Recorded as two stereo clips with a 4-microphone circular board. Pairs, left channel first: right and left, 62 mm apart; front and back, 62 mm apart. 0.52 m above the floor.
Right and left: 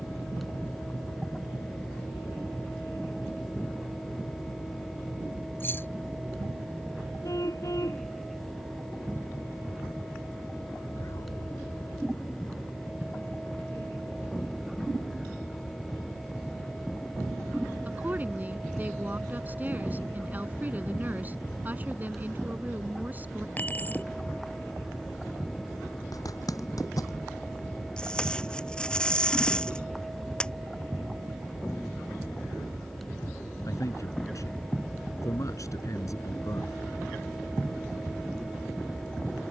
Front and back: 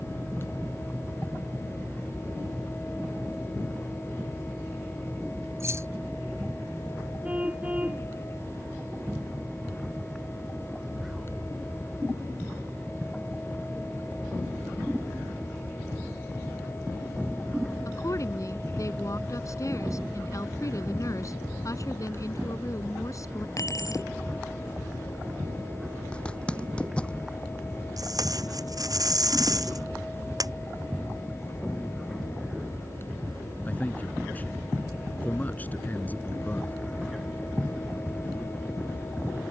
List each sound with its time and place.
5.6 s keys jangling: 140° right
7.2 s a car horn: 110° right
11.0 s an explosion: 90° right
17.9 s a woman speaking: 30° left
23.6 s keys jangling: 30° right
26.1 s a zipper: 75° right
28.0 s tape being pulled: 165° right
33.6 s a man speaking: 65° right